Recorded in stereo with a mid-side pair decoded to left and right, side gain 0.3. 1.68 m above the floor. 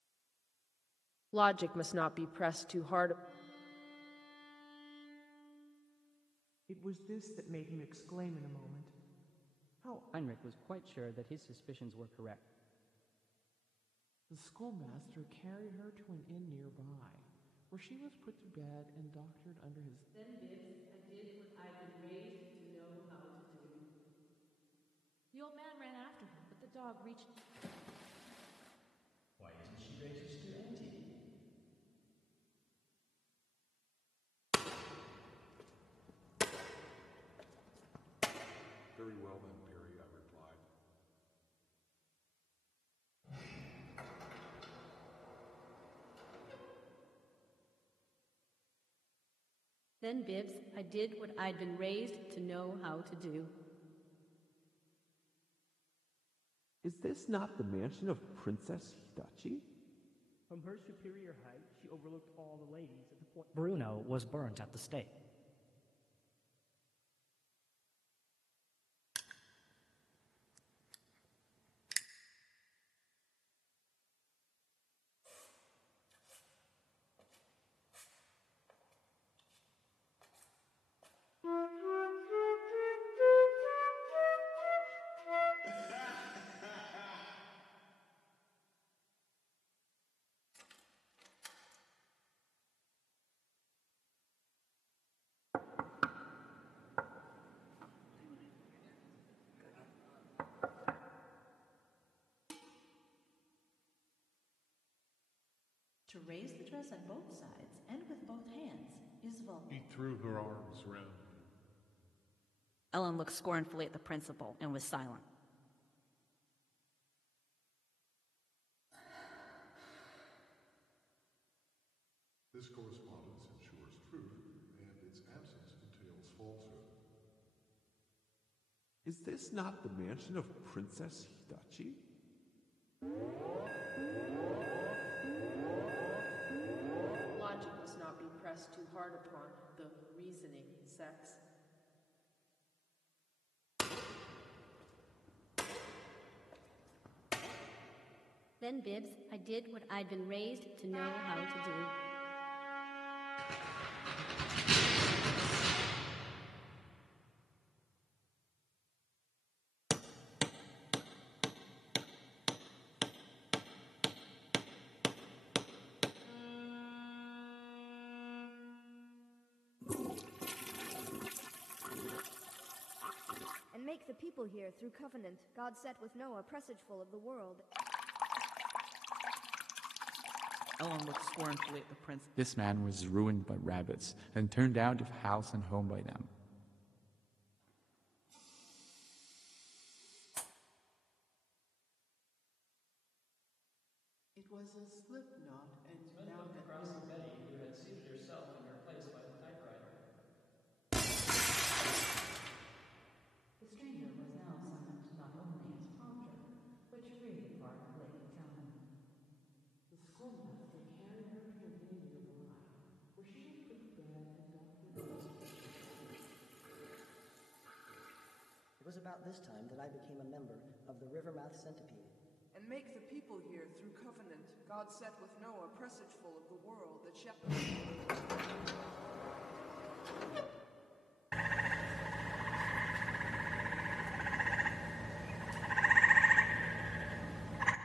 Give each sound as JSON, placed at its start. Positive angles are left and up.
{"t": 1.3, "sound": "a woman speaking", "azimuth_deg": 15, "distance_m": 0.6}
{"t": 3.2, "sound": "a violin", "azimuth_deg": 30, "distance_m": 5.0}
{"t": 6.7, "sound": "a woman speaking", "azimuth_deg": -20, "distance_m": 1.5}
{"t": 10.1, "sound": "a man speaking", "azimuth_deg": -45, "distance_m": 0.5}
{"t": 14.3, "sound": "a woman speaking", "azimuth_deg": -50, "distance_m": 1.2}
{"t": 20.1, "sound": "a woman speaking", "azimuth_deg": -25, "distance_m": 7.5}
{"t": 25.3, "sound": "a woman speaking", "azimuth_deg": -60, "distance_m": 2.5}
{"t": 27.4, "sound": "a splash", "azimuth_deg": 30, "distance_m": 2.0}
{"t": 29.4, "sound": "a man speaking", "azimuth_deg": 40, "distance_m": 8.0}
{"t": 34.5, "sound": "hammering", "azimuth_deg": 50, "distance_m": 1.8}
{"t": 39.0, "sound": "a man speaking", "azimuth_deg": 25, "distance_m": 3.5}
{"t": 43.2, "sound": "a sliding door", "azimuth_deg": 40, "distance_m": 5.0}
{"t": 50.0, "sound": "a woman speaking", "azimuth_deg": -55, "distance_m": 1.5}
{"t": 56.8, "sound": "a man speaking", "azimuth_deg": -10, "distance_m": 0.7}
{"t": 60.5, "sound": "a man speaking", "azimuth_deg": 45, "distance_m": 1.2}
{"t": 63.5, "sound": "a man speaking", "azimuth_deg": 0, "distance_m": 0.8}
{"t": 69.2, "sound": "crushing", "azimuth_deg": -55, "distance_m": 0.8}
{"t": 75.2, "sound": "a squeak", "azimuth_deg": -35, "distance_m": 4.5}
{"t": 81.4, "sound": "a flute", "azimuth_deg": 50, "distance_m": 1.6}
{"t": 85.6, "sound": "laughter", "azimuth_deg": 55, "distance_m": 3.5}
{"t": 90.5, "sound": "keys jangling", "azimuth_deg": 20, "distance_m": 2.5}
{"t": 95.5, "sound": "knocking", "azimuth_deg": -65, "distance_m": 0.8}
{"t": 102.5, "sound": "dishes clattering", "azimuth_deg": -40, "distance_m": 2.5}
{"t": 106.1, "sound": "a woman speaking", "azimuth_deg": 45, "distance_m": 3.5}
{"t": 109.7, "sound": "a man speaking", "azimuth_deg": 70, "distance_m": 1.5}
{"t": 112.9, "sound": "a woman speaking", "azimuth_deg": 20, "distance_m": 0.6}
{"t": 118.9, "sound": "breathing", "azimuth_deg": -40, "distance_m": 3.5}
{"t": 122.5, "sound": "a man speaking", "azimuth_deg": -65, "distance_m": 4.5}
{"t": 129.1, "sound": "a man speaking", "azimuth_deg": 40, "distance_m": 1.3}
{"t": 133.0, "sound": "an alarm", "azimuth_deg": -35, "distance_m": 5.0}
{"t": 137.4, "sound": "a woman speaking", "azimuth_deg": -5, "distance_m": 4.0}
{"t": 143.8, "sound": "hammering", "azimuth_deg": 30, "distance_m": 4.0}
{"t": 148.6, "sound": "a woman speaking", "azimuth_deg": -25, "distance_m": 1.4}
{"t": 150.9, "sound": "a trumpet", "azimuth_deg": -55, "distance_m": 6.0}
{"t": 153.4, "sound": "tearing paper", "azimuth_deg": -60, "distance_m": 7.5}
{"t": 159.9, "sound": "hammering", "azimuth_deg": -15, "distance_m": 0.9}
{"t": 166.2, "sound": "a violin", "azimuth_deg": 65, "distance_m": 3.0}
{"t": 169.8, "sound": "a toilet flushing", "azimuth_deg": 5, "distance_m": 0.8}
{"t": 173.7, "sound": "a woman speaking", "azimuth_deg": -25, "distance_m": 0.5}
{"t": 177.7, "sound": "dripping", "azimuth_deg": 60, "distance_m": 0.5}
{"t": 180.8, "sound": "a woman speaking", "azimuth_deg": -45, "distance_m": 1.0}
{"t": 182.4, "sound": "a man speaking", "azimuth_deg": -40, "distance_m": 0.6}
{"t": 187.6, "sound": "a running tap", "azimuth_deg": -70, "distance_m": 7.0}
{"t": 190.4, "sound": "a pop", "azimuth_deg": -55, "distance_m": 0.7}
{"t": 194.4, "sound": "a woman speaking", "azimuth_deg": 55, "distance_m": 3.0}
{"t": 196.1, "sound": "a man speaking", "azimuth_deg": 55, "distance_m": 9.5}
{"t": 200.9, "sound": "breaking glass", "azimuth_deg": -40, "distance_m": 2.5}
{"t": 203.6, "sound": "a woman speaking", "azimuth_deg": -35, "distance_m": 6.5}
{"t": 209.9, "sound": "a woman speaking", "azimuth_deg": 55, "distance_m": 6.0}
{"t": 214.9, "sound": "a toilet flushing", "azimuth_deg": -20, "distance_m": 7.5}
{"t": 218.8, "sound": "a man speaking", "azimuth_deg": 15, "distance_m": 2.5}
{"t": 222.5, "sound": "a woman speaking", "azimuth_deg": -35, "distance_m": 3.0}
{"t": 227.4, "sound": "a sliding door", "azimuth_deg": 45, "distance_m": 1.1}
{"t": 231.3, "sound": "a bird", "azimuth_deg": -15, "distance_m": 1.7}